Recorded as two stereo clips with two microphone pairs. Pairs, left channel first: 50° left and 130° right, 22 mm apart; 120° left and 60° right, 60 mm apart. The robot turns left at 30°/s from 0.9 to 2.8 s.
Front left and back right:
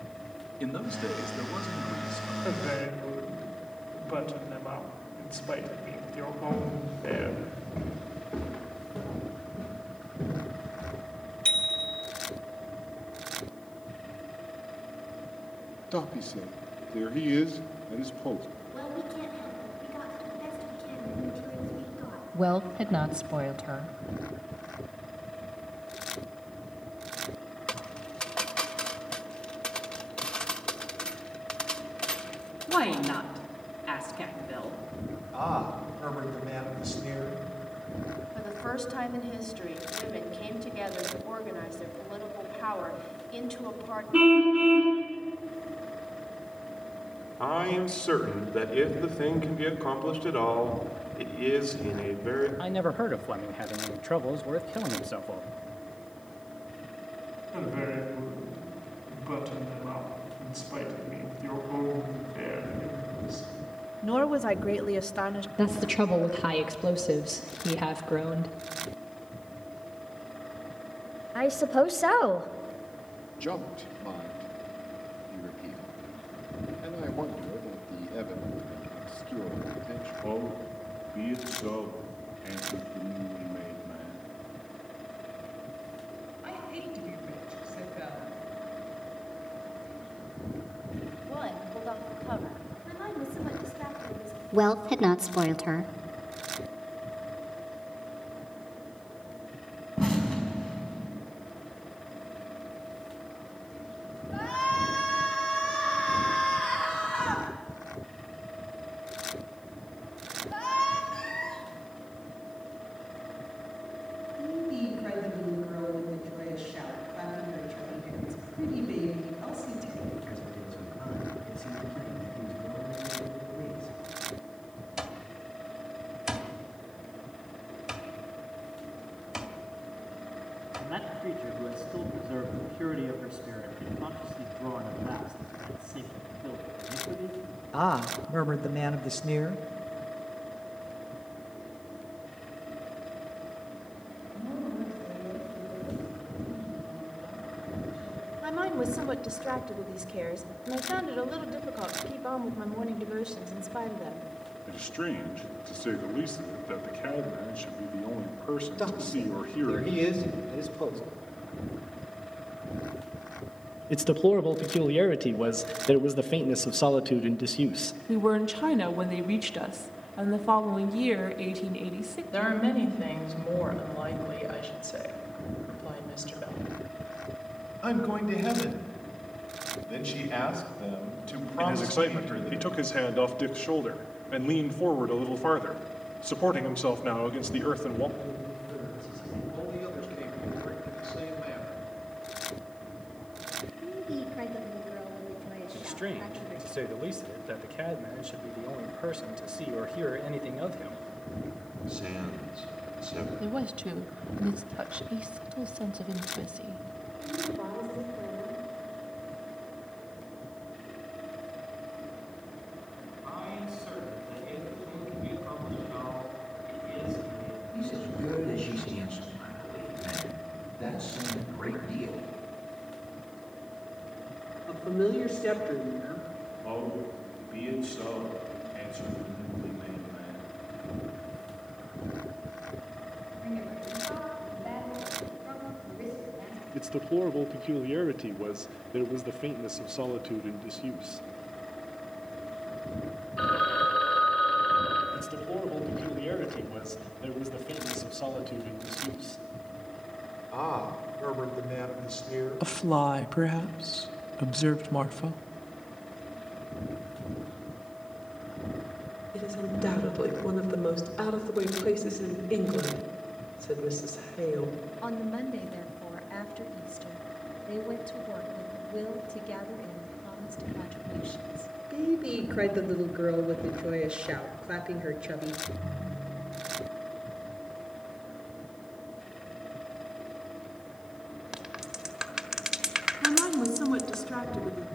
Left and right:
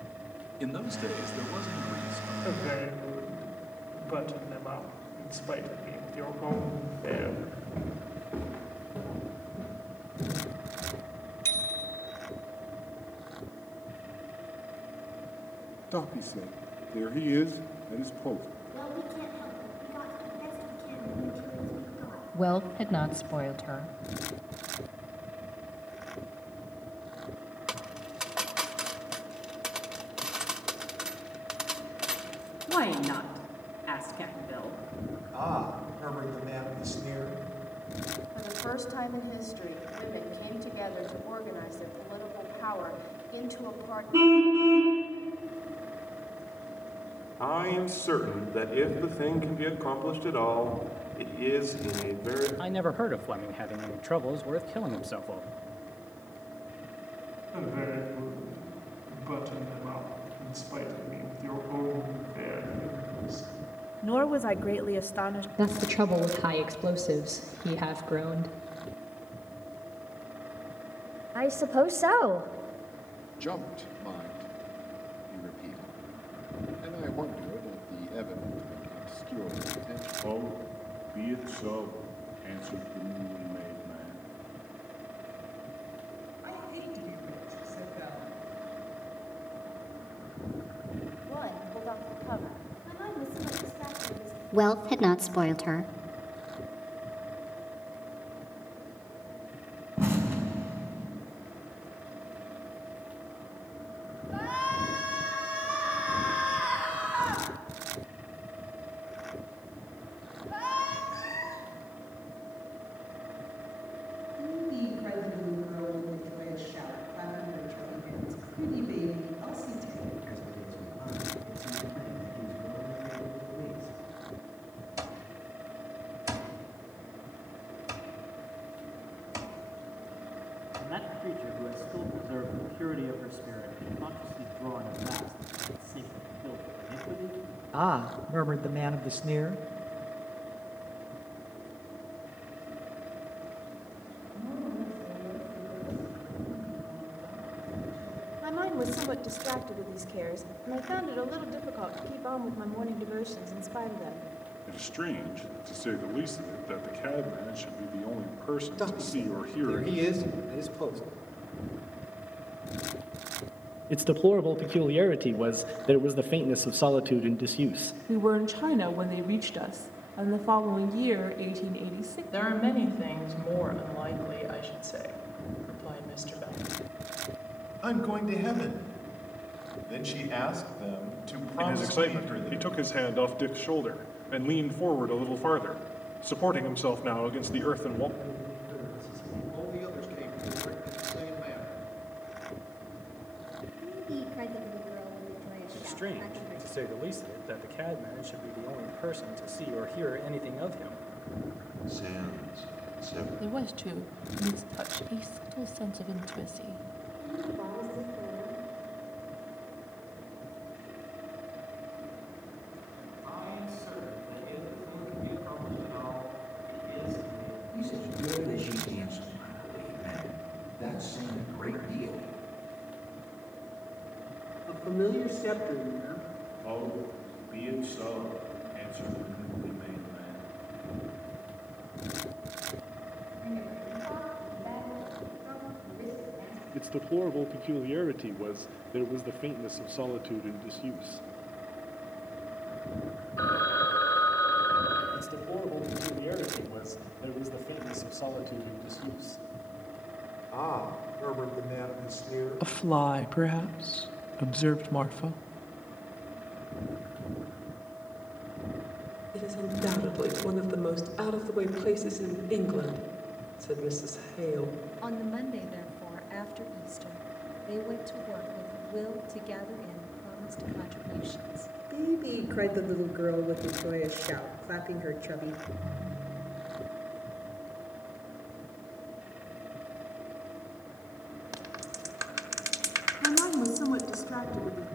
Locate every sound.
0.6 s a man speaking: 30° left, 1.8 m; by 2.3 s 10° right, 1.8 m
2.4 s a woman speaking: 65° left, 4 m; by 7.5 s 55° left, 4 m
6.5 s footsteps: 20° right, 6 m; by 11.0 s 10° left, 11 m
11.4 s a bicycle bell: 75° left, 3 m
15.9 s a man speaking: 70° left, 1.1 m
18.7 s a woman speaking: 60° left, 9.5 m
22.3 s a woman speaking: 170° right, 0.6 m
27.7 s a dropped coin: 20° left, 0.9 m
32.7 s a woman speaking: 75° left, 2 m
35.3 s a man speaking: 30° right, 5.5 m
38.4 s a woman speaking: 100° left, 2.5 m
44.1 s a car horn: 80° right, 5.5 m
47.4 s a man speaking: 70° left, 2.5 m
52.6 s a man speaking: 30° left, 0.6 m
57.5 s a woman speaking: 40° right, 8 m
64.0 s a woman speaking: 85° left, 0.8 m
65.6 s a woman speaking: 35° right, 1.0 m
71.3 s a woman speaking: 45° right, 0.7 m
73.4 s a man speaking: 45° left, 1.9 m
80.2 s a man speaking: 10° right, 1.7 m
86.4 s a woman speaking: 85° right, 6 m
91.2 s a woman speaking: 90° left, 3 m
92.8 s a woman speaking: 50° left, 7.5 m
94.5 s a woman speaking: 165° right, 0.6 m
100.0 s an explosion: 10° right, 5.5 m
104.3 s a shout: 10° left, 7 m
111.1 s a cat meowing: 95° left, 5 m
114.4 s a woman speaking: 45° right, 6.5 m
120.3 s a man speaking: 60° left, 9.5 m
125.0 s an alarm clock: 65° right, 1.9 m
130.8 s a man speaking: 95° right, 1.8 m
137.7 s a man speaking: 5° right, 0.7 m
144.3 s a woman speaking: 35° right, 6.5 m
148.4 s a woman speaking: 80° right, 1.7 m
154.7 s a man speaking: 40° left, 1.9 m
158.8 s a man speaking: 25° left, 3 m
163.9 s a man speaking: 5° right, 0.7 m
168.1 s a woman speaking: 55° right, 1.1 m
172.3 s a woman speaking: 50° left, 4 m
177.8 s a man speaking: 25° left, 4.5 m
181.6 s a man speaking: 60° left, 1.5 m
188.2 s a man speaking: 15° right, 8.5 m
189.5 s a man speaking: 40° left, 8 m
193.8 s a woman speaking: 40° right, 1.8 m
195.7 s a man speaking: 95° right, 1.4 m
201.9 s a man speaking: 75° right, 2 m
203.4 s a woman speaking: 120° right, 0.9 m
207.2 s a woman speaking: 70° right, 4.5 m
213.2 s a man speaking: 65° right, 9.5 m
217.7 s a man speaking: 60° left, 8.5 m
224.7 s a woman speaking: 70° left, 2.5 m
226.6 s a man speaking: straight ahead, 6.5 m
233.4 s a woman speaking: 50° right, 7 m
236.7 s a man speaking: 110° right, 0.6 m
243.4 s a phone ringing: 80° left, 4 m
245.1 s a man speaking: 100° left, 2.5 m
250.5 s a man speaking: 75° left, 3.5 m
252.6 s a woman speaking: 80° left, 0.6 m
259.3 s a woman speaking: 20° left, 3.5 m
265.0 s a woman speaking: 40° left, 1.5 m
271.9 s a woman speaking: 95° right, 2.5 m
275.6 s a ringtone: 90° right, 2.5 m
281.5 s a crack: 65° right, 1.5 m
283.2 s a woman speaking: 100° left, 3 m